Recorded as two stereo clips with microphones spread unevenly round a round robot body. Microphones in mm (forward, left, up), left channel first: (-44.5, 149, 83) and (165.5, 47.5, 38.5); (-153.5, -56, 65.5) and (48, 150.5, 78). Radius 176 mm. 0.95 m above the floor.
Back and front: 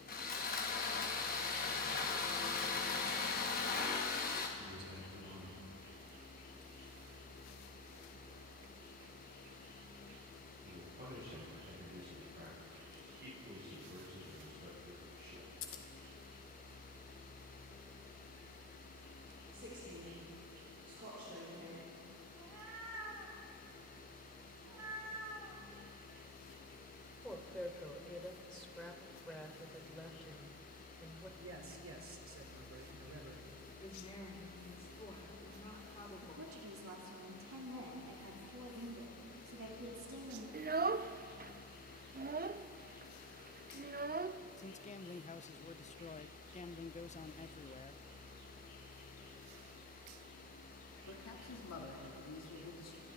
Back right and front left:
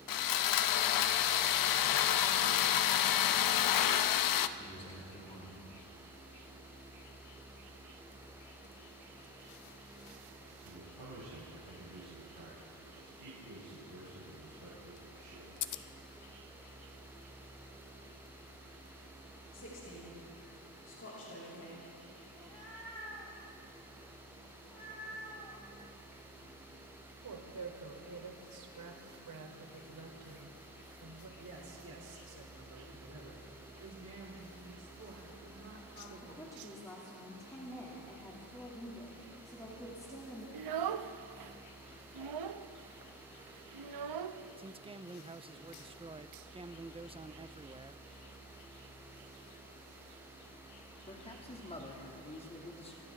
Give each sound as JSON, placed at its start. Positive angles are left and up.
{"t": 0.1, "sound": "sawing", "azimuth_deg": -140, "distance_m": 0.7}
{"t": 4.6, "sound": "a man speaking", "azimuth_deg": -60, "distance_m": 4.0}
{"t": 10.7, "sound": "a man speaking", "azimuth_deg": 20, "distance_m": 4.5}
{"t": 15.6, "sound": "scissors", "azimuth_deg": -155, "distance_m": 0.8}
{"t": 19.5, "sound": "a woman speaking", "azimuth_deg": -80, "distance_m": 5.5}
{"t": 22.4, "sound": "a cat meowing", "azimuth_deg": -55, "distance_m": 2.0}
{"t": 27.2, "sound": "a woman speaking", "azimuth_deg": 65, "distance_m": 3.5}
{"t": 31.4, "sound": "a man speaking", "azimuth_deg": -5, "distance_m": 3.0}
{"t": 33.8, "sound": "a woman speaking", "azimuth_deg": 90, "distance_m": 9.5}
{"t": 36.2, "sound": "a woman speaking", "azimuth_deg": -55, "distance_m": 2.5}
{"t": 40.5, "sound": "a child speaking", "azimuth_deg": 25, "distance_m": 0.9}
{"t": 44.6, "sound": "a man speaking", "azimuth_deg": 105, "distance_m": 0.8}
{"t": 51.1, "sound": "a man speaking", "azimuth_deg": 155, "distance_m": 2.5}